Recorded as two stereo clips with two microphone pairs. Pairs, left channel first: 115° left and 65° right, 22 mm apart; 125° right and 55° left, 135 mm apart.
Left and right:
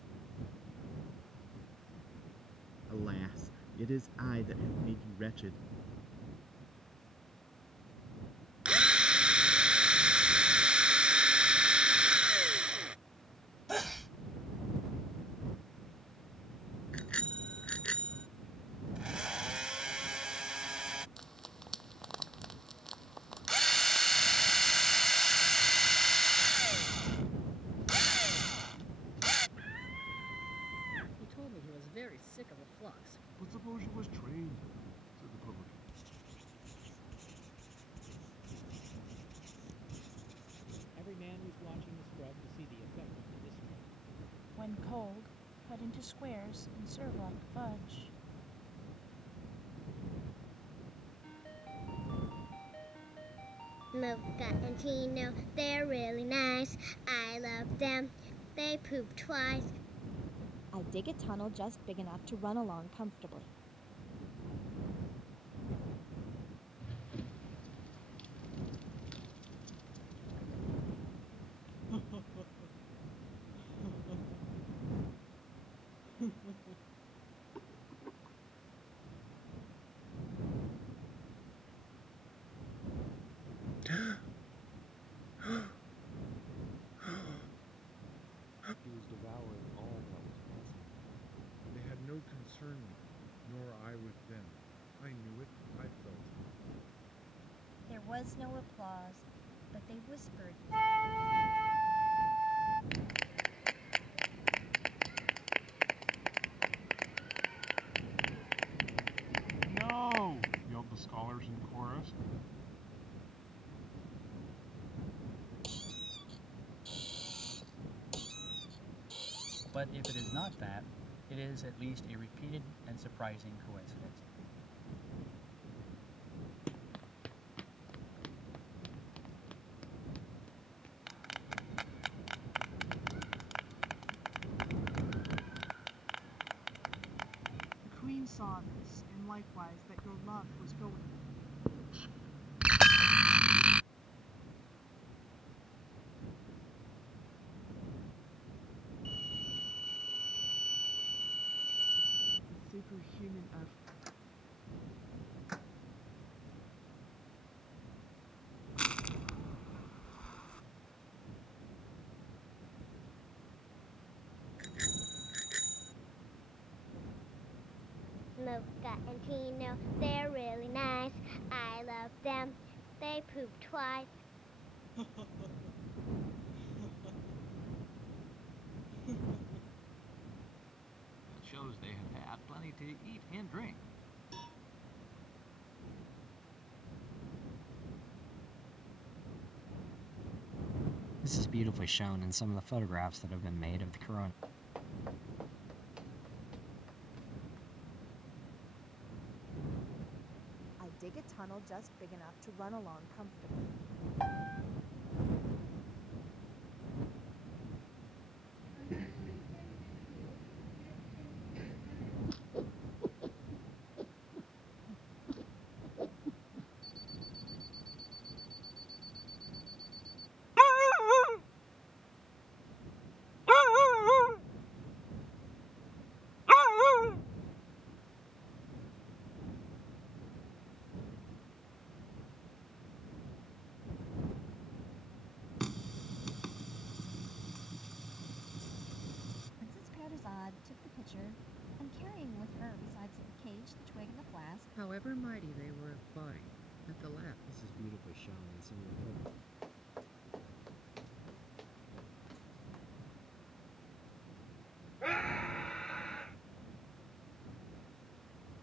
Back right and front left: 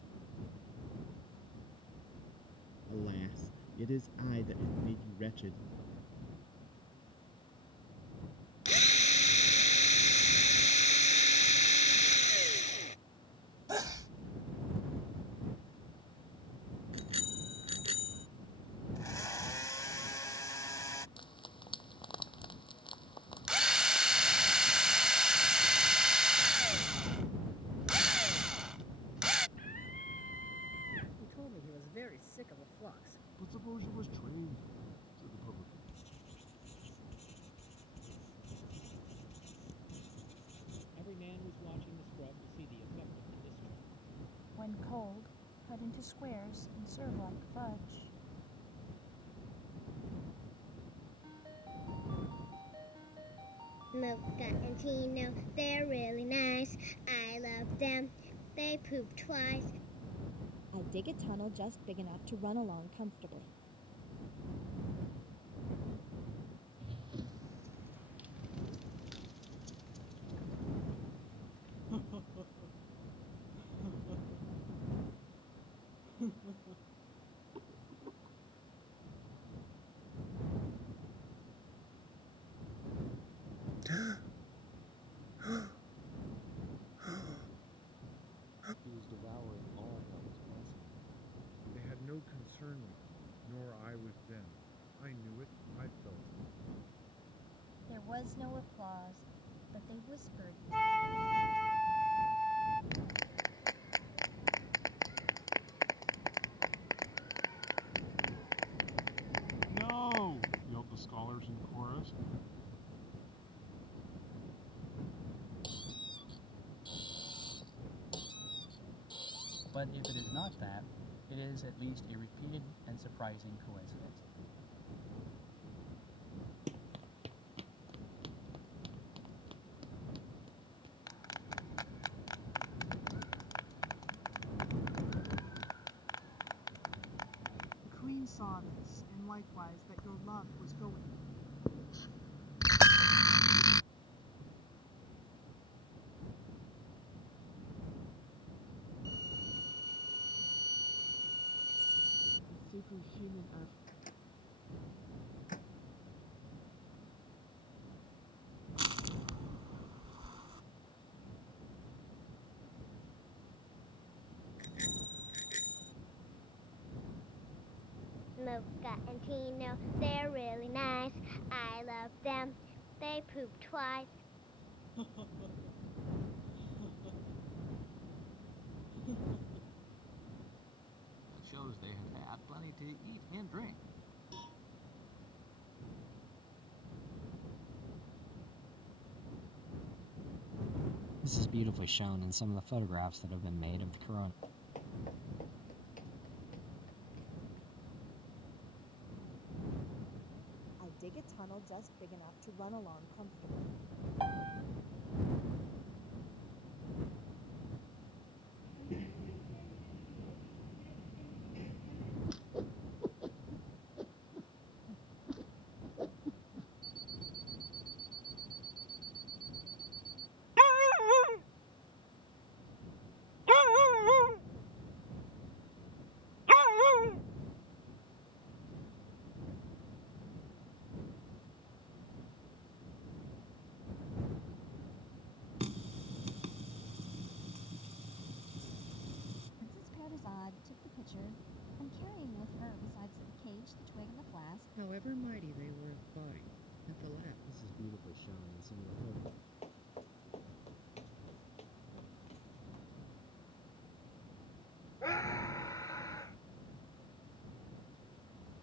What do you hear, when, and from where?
2.9 s a man speaking: 125° right
8.7 s a drill: 95° right
13.7 s a sneeze: 35° left
16.9 s a bicycle bell: 95° left
18.9 s a blender: 70° right
21.2 s frying: 175° right
23.5 s a drill: 120° left
29.6 s a scream: 130° right
31.2 s a man speaking: 165° left
33.4 s a man speaking: 85° right
35.9 s writing: 160° right
41.0 s a man speaking: 155° right
44.6 s a woman speaking: 115° right
51.2 s a ringtone: 115° left
53.9 s singing: 140° right
60.7 s a woman speaking: 60° left
66.8 s running footsteps: 100° left; by 71.8 s 155° left
71.9 s laughter: 130° left
77.5 s a rattle: 105° left
83.8 s a gasp: 120° left
88.8 s a man speaking: 110° left
91.7 s a man speaking: 130° left
97.9 s a woman speaking: 50° left
100.7 s a flute: 35° right
102.9 s a clap: 170° left
109.7 s a man speaking: 95° right
115.6 s a squeak: straight behind
119.7 s a man speaking: 135° right
126.7 s running footsteps: 85° left; by 131.0 s 110° left
131.1 s a clap: 130° right
137.8 s a woman speaking: 175° left
140.0 s writing: 65° right
142.8 s a chime: 70° left
149.1 s a violin: 175° left
152.5 s a woman speaking: 85° right
153.9 s a microwave: 140° right
158.8 s crushing: 100° left
164.6 s a bicycle bell: 135° right
168.4 s singing: 155° left
175.0 s laughter: 175° right
181.3 s a man speaking: 105° left
184.3 s a cowbell: 75° left
191.2 s a man speaking: 30° left
194.4 s footsteps: 95° right; by 197.7 s 115° right
200.8 s a woman speaking: 165° right
204.2 s a piano: 95° left
208.7 s a child speaking: 95° right
212.3 s a whoosh: 140° left
216.8 s an alarm clock: 55° left
220.6 s a dog barking: 55° left
235.6 s a running tap: 40° left
239.6 s a woman speaking: 160° right
244.8 s a woman speaking: 60° left
247.5 s a man speaking: 175° right
249.2 s footsteps: 160° right
255.0 s a scream: 175° left